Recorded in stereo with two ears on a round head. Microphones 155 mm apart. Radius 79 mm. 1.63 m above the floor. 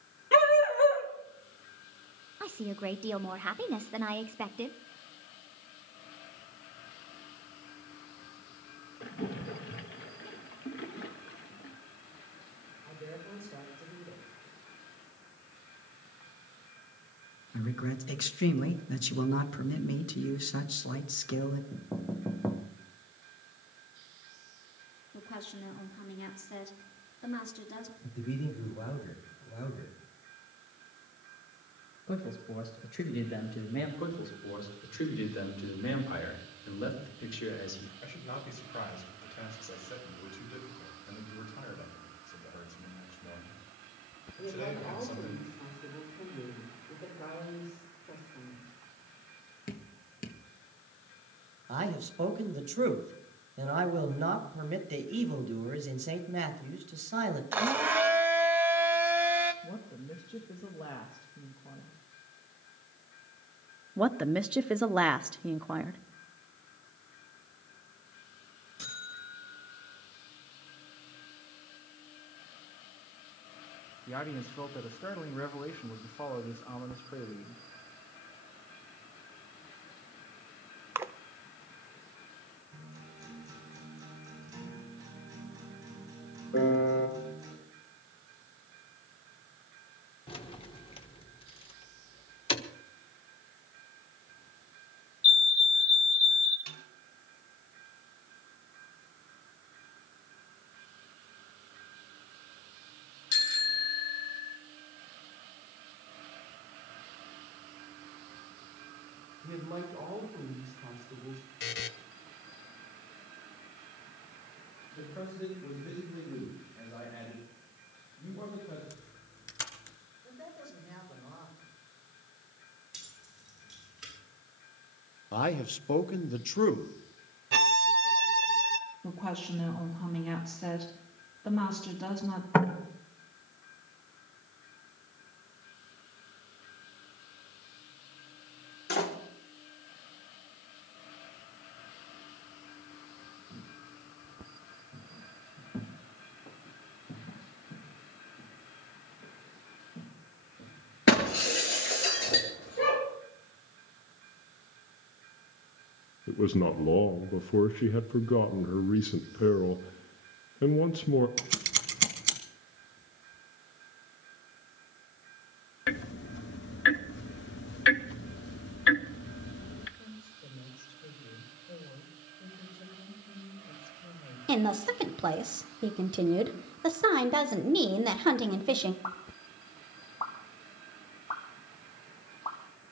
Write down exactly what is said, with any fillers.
I see a great deal more happiness than I expected. I therefore started to read it. I regret extremely that you will not permit me to use such slight skill at... The questioner on coming out said, the master does... But the reading grew louder, louder. Teufelsbürst attributed them to the Teufelsbürst attributed them to the vampire and left the picture as he... I should not be surprised if the tasks I set you were too difficult and that you were tired of them, said the herdsman next morning. Today I have something... responsible for me with the Friar's trust fund. I have spoken the truth, and I will not permit the evildoers in Saint Matthew's to silence... What the mischief is a last, he inquired. What the mischief is a last, he inquired. The audience felt that a startling revelation was to follow this ominous prelude. He had liked all police constables. The president was visibly moved as I added, you are the president. But that doesn't happen often. I have spoken the truth. The questioner on coming out said, the master does not... It was not long before she had forgotten her recent peril, and once more... In the second place, he continued, the sign doesn't mean that hunting and fishing...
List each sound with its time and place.
0.3 s a dog barking: 60° left (ahead or behind), 3 m
2.4 s a woman speaking: 10° right (ahead or behind), 0.6 m
9.0 s a splash: 65° left (ahead or behind), 1.5 m
12.8 s a woman speaking: 10° right (ahead or behind), 7 m
17.5 s a man speaking: 75° left (ahead or behind), 1.7 m
21.7 s knocking: 5° left (ahead or behind), 1.1 m
25.1 s a woman speaking: 70° left (ahead or behind), 3.5 m
28.0 s a man speaking: 45° left (ahead or behind), 3.5 m
32.1 s a man speaking: 55° left (ahead or behind), 1.8 m
34.0 s a man speaking: 80° left, 5 m
38.0 s a man speaking: 45° left (ahead or behind), 6.5 m
44.4 s a man speaking: 20° left (ahead or behind), 4.5 m
49.7 s dripping: 50° left (ahead or behind), 1.5 m
51.7 s a man speaking: 40° right (ahead or behind), 1.9 m
57.5 s a blender: 10° right (ahead or behind), 0.9 m
59.6 s a woman speaking: 30° left (ahead or behind), 1.8 m
64.0 s a woman speaking: 5° right (ahead or behind), 0.5 m
68.8 s a buzzer: 40° left (ahead or behind), 9 m
74.1 s a man speaking: 15° left (ahead or behind), 1.1 m
81.0 s a splash: 15° right (ahead or behind), 0.5 m
82.7 s a guitar: 20° right (ahead or behind), 8 m
86.5 s a piano: 85° left, 6.5 m
90.3 s keys jangling: 30° left (ahead or behind), 1.2 m
95.2 s a fire alarm: 25° left (ahead or behind), 1.1 m
96.7 s a snare drum: 60° left (ahead or behind), 1.9 m
103.3 s a bicycle bell: 75° left (ahead or behind), 3.5 m
109.4 s a man speaking: 20° right (ahead or behind), 7 m
111.6 s a buzzer: 70° left (ahead or behind), 0.9 m
114.9 s a man speaking: 20° left (ahead or behind), 8.5 m
118.9 s a camera shutter: 20° left (ahead or behind), 2.5 m
120.2 s a man speaking: 5° right (ahead or behind), 7.5 m
122.9 s keys jangling: centre (ahead or behind), 8 m
125.3 s a man speaking: 50° left (ahead or behind), 0.8 m
127.5 s a violin: 65° right (ahead or behind), 0.8 m
129.0 s a woman speaking: 5° left (ahead or behind), 1.8 m
132.5 s knocking: 10° left (ahead or behind), 1.4 m
138.9 s a door slam: 65° left (ahead or behind), 2.5 m
143.5 s footsteps: 25° right (ahead or behind), 8.5 m; by 145.6 s 35° right (ahead or behind), 10 m
145.7 s footsteps: 15° left (ahead or behind), 1.9 m; by 151.0 s 65° left (ahead or behind), 6.5 m
151.1 s breaking glass: 75° left (ahead or behind), 6 m
156.3 s a man speaking: 80° left, 0.5 m
161.4 s scissors: 65° right (ahead or behind), 1.1 m
165.9 s ticking: 75° left (ahead or behind), 0.7 m
170.0 s a woman speaking: 85° left, 8.5 m
174.5 s a woman speaking: 25° right (ahead or behind), 0.7 m
179.0 s a pop: 30° left (ahead or behind), 2 m